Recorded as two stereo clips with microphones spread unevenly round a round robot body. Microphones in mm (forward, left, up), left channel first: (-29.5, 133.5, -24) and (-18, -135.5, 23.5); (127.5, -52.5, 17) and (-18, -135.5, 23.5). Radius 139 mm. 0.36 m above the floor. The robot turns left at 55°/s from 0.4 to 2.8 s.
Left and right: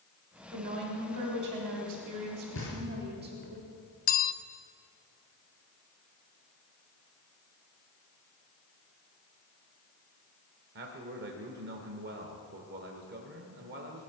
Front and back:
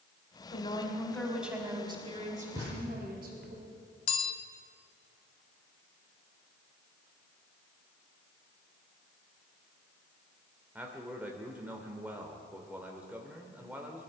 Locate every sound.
0.5 s a woman speaking: 15° right, 3.5 m; by 3.5 s 140° right, 3.5 m
2.5 s knocking: 135° left, 5 m; by 2.8 s 125° left, 5 m
4.1 s a bell: 70° left, 0.6 m
10.8 s a man speaking: 80° right, 1.6 m